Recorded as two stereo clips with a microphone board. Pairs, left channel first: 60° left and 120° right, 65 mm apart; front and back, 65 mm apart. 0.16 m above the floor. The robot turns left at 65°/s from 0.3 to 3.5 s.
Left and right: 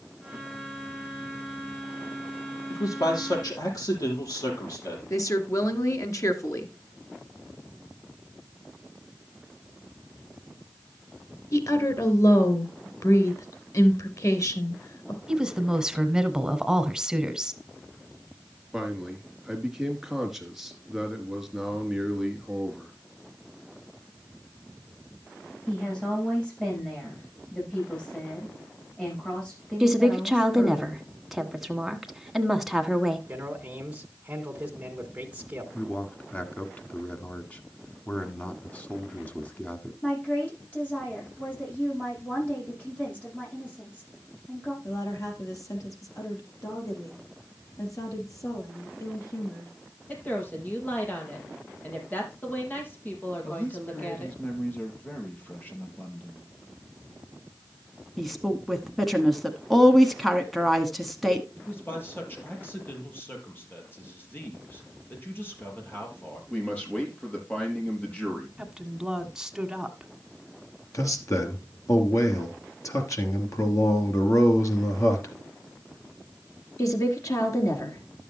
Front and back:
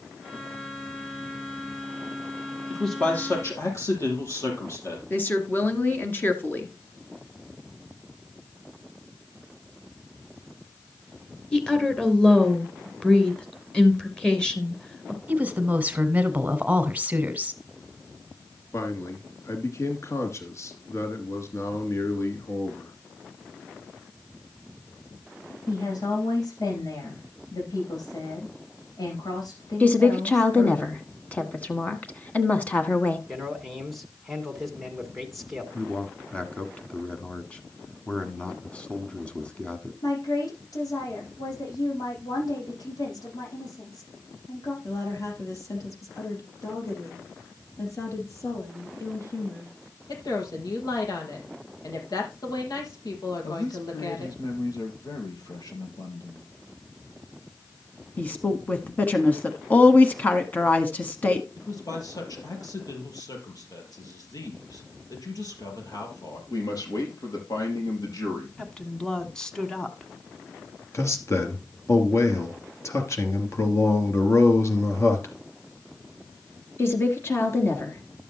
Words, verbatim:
It was by such accidental circumstance. They serve willingly and cheerfully. He uttered a low, breathed imprecation. He was the most formidable of all her suitors. Finally, I became conscious that it was now nearly over. He has always been there, the people said, and crossed things. She's a bigger child than ever, Temperance remarked, and must have her way. General Ames handled his men with great skill. We walked back up to the Red Arch, where a knot of soldiers was gathered. My great desire was that you might one day be convinced of my innocence. And God... The latter half of this sentence was uttered doggedly, and sounded sullen and ill-humored. It throws a new light on it, and if that's the way nice people are going to look at it... These memories are very fresh and abundant. He spoke with the bitterness that always characterized his state. It was by such accidental circumstances as these that you discovered how far... We must wait for the finding of the jury. Captain Blood stood up. Just then, a wail, touching and prolonged, arose in the hut. She's a bigger child than ever,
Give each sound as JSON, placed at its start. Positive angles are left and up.
{"t": 2.7, "sound": "a man speaking", "azimuth_deg": 95, "distance_m": 6.0}
{"t": 5.1, "sound": "a woman speaking", "azimuth_deg": 50, "distance_m": 2.0}
{"t": 11.5, "sound": "a woman speaking", "azimuth_deg": 75, "distance_m": 2.5}
{"t": 15.3, "sound": "a woman speaking", "azimuth_deg": 175, "distance_m": 1.0}
{"t": 18.7, "sound": "a man speaking", "azimuth_deg": -35, "distance_m": 2.5}
{"t": 25.7, "sound": "a woman speaking", "azimuth_deg": -15, "distance_m": 9.5}
{"t": 29.8, "sound": "a woman speaking", "azimuth_deg": -35, "distance_m": 1.5}
{"t": 33.3, "sound": "a man speaking", "azimuth_deg": -85, "distance_m": 1.6}
{"t": 35.7, "sound": "a man speaking", "azimuth_deg": 40, "distance_m": 1.4}
{"t": 40.0, "sound": "a woman speaking", "azimuth_deg": -5, "distance_m": 8.5}
{"t": 44.8, "sound": "a woman speaking", "azimuth_deg": 30, "distance_m": 4.0}
{"t": 50.1, "sound": "a woman speaking", "azimuth_deg": 0, "distance_m": 4.5}
{"t": 53.4, "sound": "a man speaking", "azimuth_deg": 0, "distance_m": 3.5}
{"t": 58.2, "sound": "a woman speaking", "azimuth_deg": -25, "distance_m": 1.1}
{"t": 61.6, "sound": "a man speaking", "azimuth_deg": 5, "distance_m": 4.5}
{"t": 66.5, "sound": "a man speaking", "azimuth_deg": -10, "distance_m": 4.5}
{"t": 68.6, "sound": "a woman speaking", "azimuth_deg": -55, "distance_m": 1.5}
{"t": 70.9, "sound": "a man speaking", "azimuth_deg": 35, "distance_m": 2.5}
{"t": 76.8, "sound": "a woman speaking", "azimuth_deg": 45, "distance_m": 3.0}